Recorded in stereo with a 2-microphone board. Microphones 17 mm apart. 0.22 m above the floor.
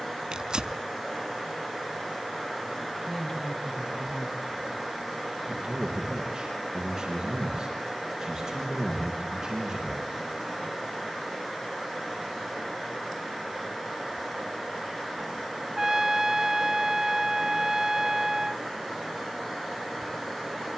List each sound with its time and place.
0.3 s tearing paper: 50° right (ahead or behind), 0.9 m
3.1 s a woman speaking: 20° left (ahead or behind), 7 m
5.5 s a man speaking: 30° right (ahead or behind), 7.5 m
15.8 s a trumpet: 25° right (ahead or behind), 0.5 m